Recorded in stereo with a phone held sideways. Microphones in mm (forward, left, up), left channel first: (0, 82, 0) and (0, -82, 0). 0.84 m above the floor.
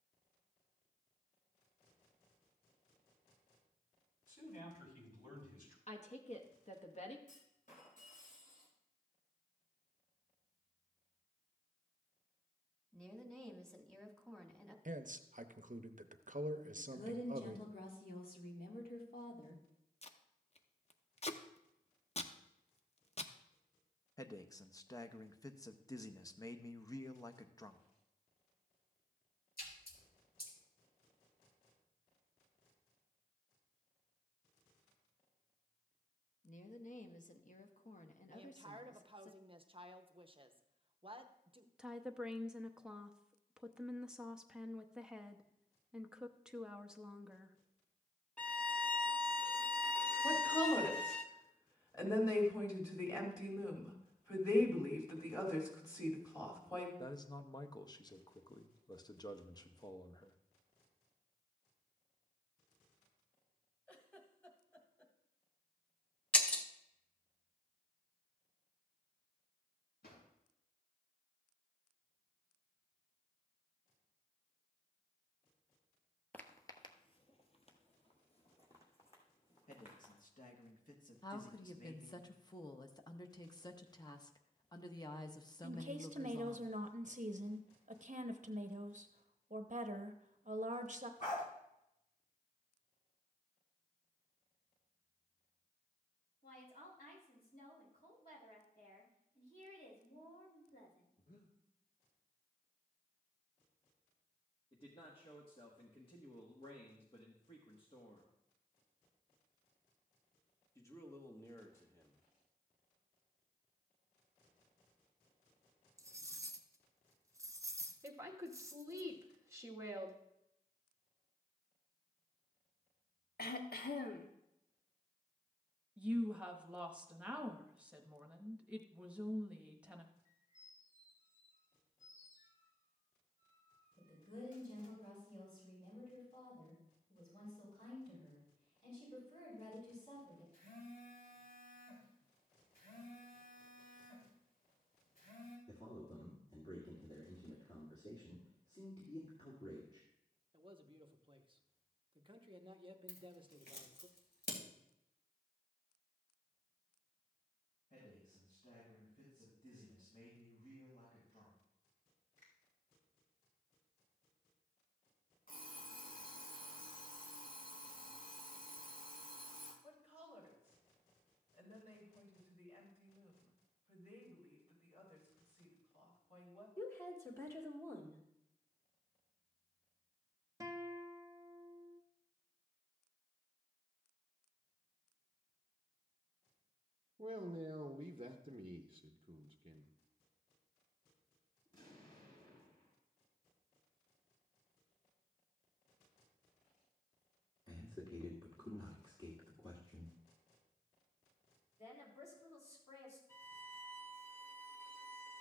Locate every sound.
4.3 s a man speaking: 60° left (ahead or behind), 4.5 m; by 5.8 s 65° left (ahead or behind), 5.5 m
5.9 s a woman speaking: 50° left (ahead or behind), 1.2 m
7.3 s a clunk: 60° left (ahead or behind), 4.5 m
12.9 s a woman speaking: 5° left (ahead or behind), 1.4 m
14.8 s a man speaking: 55° right (ahead or behind), 0.6 m
16.6 s a woman speaking: 75° left (ahead or behind), 1.9 m
20.0 s tape being pulled: 45° left (ahead or behind), 0.6 m
24.2 s a man speaking: 25° left (ahead or behind), 0.6 m
29.6 s a splash: 75° left (ahead or behind), 2.5 m
36.4 s a woman speaking: 55° left (ahead or behind), 0.9 m
38.3 s a woman speaking: 35° right (ahead or behind), 0.7 m
41.8 s a woman speaking: 5° right (ahead or behind), 0.7 m
48.4 s a violin: 10° left (ahead or behind), 0.6 m
50.2 s a woman speaking: 25° left (ahead or behind), 2.5 m
57.0 s a man speaking: 25° left (ahead or behind), 0.7 m
63.9 s a giggle: 10° left (ahead or behind), 1.4 m
66.3 s breaking glass: 10° left (ahead or behind), 0.8 m
70.0 s a drawer: 85° left, 4 m
76.3 s footsteps: 10° left (ahead or behind), 0.9 m; by 80.2 s 40° left (ahead or behind), 4 m
79.7 s a man speaking: 60° left (ahead or behind), 1.3 m
81.2 s a woman speaking: 25° left (ahead or behind), 0.8 m
85.6 s a woman speaking: 50° right (ahead or behind), 0.8 m
91.2 s a dog barking: 60° left (ahead or behind), 3 m
96.4 s a woman speaking: 80° left, 5 m
101.2 s breathing: 65° left (ahead or behind), 1.4 m
104.7 s a man speaking: 35° left (ahead or behind), 1.4 m
110.8 s a man speaking: 20° left (ahead or behind), 1.3 m
116.0 s cutlery clinking: 20° right (ahead or behind), 0.6 m
118.0 s a woman speaking: 20° right (ahead or behind), 1.3 m
123.4 s throat clearing: 85° left, 0.8 m
126.0 s a woman speaking: 10° right (ahead or behind), 1.1 m
130.2 s a squeak: 55° left (ahead or behind), 1.7 m
134.0 s a woman speaking: 55° left (ahead or behind), 5.5 m
140.5 s a phone buzzing: 75° left (ahead or behind), 3 m
145.7 s a man speaking: 45° left (ahead or behind), 2 m
150.5 s a man speaking: 35° right (ahead or behind), 0.9 m
153.1 s scissors: 90° left, 2 m
157.9 s a man speaking: 60° left (ahead or behind), 5 m
162.4 s a finger snap: 55° left (ahead or behind), 3.5 m
165.5 s an alarm clock: 75° left (ahead or behind), 3 m
169.8 s a woman speaking: 50° left (ahead or behind), 5.5 m
176.8 s a woman speaking: 20° left (ahead or behind), 2.5 m
180.6 s a guitar: 20° right (ahead or behind), 0.8 m
187.2 s a man speaking: 35° right (ahead or behind), 0.6 m
191.7 s an explosion: 35° left (ahead or behind), 4 m
197.7 s a man speaking: 30° left (ahead or behind), 1.7 m
201.8 s a woman speaking: 45° left (ahead or behind), 3 m
203.3 s a violin: 20° left (ahead or behind), 1.4 m